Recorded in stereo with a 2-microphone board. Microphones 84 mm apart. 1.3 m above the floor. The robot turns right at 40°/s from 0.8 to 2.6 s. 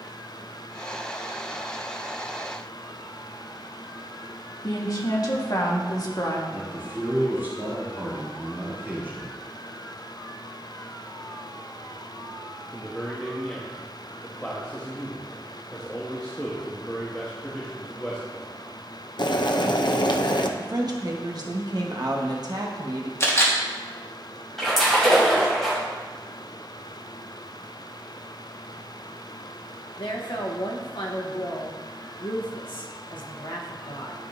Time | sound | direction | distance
4.6 | a woman speaking | 50° left (ahead or behind) | 1.4 m
6.5 | a man speaking | 25° right (ahead or behind) | 3 m
12.7 | a man speaking | 10° left (ahead or behind) | 1.1 m
19.2 | boiling | 65° left (ahead or behind) | 0.6 m
20.6 | a woman speaking | 55° right (ahead or behind) | 1.2 m
23.2 | a camera shutter | 30° left (ahead or behind) | 1.5 m
24.6 | a splash | 5° left (ahead or behind) | 3 m
30.0 | a woman speaking | 75° left (ahead or behind) | 1.0 m